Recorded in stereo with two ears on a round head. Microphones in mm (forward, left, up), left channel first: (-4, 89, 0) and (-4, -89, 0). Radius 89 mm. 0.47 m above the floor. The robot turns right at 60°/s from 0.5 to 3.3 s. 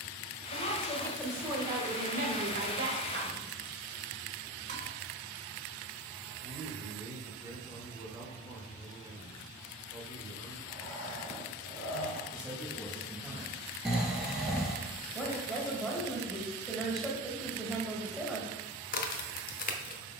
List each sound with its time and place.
0.5 s a woman speaking: 135° left, 2 m; by 3.5 s 60° right, 2 m
4.7 s dishes clattering: 55° right (ahead or behind), 1.2 m
6.4 s a man speaking: 20° right (ahead or behind), 1.2 m
10.7 s breathing: centre (ahead or behind), 3 m
12.3 s a man speaking: 5° right (ahead or behind), 3 m
13.8 s snoring: 5° right (ahead or behind), 1.2 m
15.2 s a woman speaking: centre (ahead or behind), 2.5 m
18.9 s a crack: 45° left (ahead or behind), 0.8 m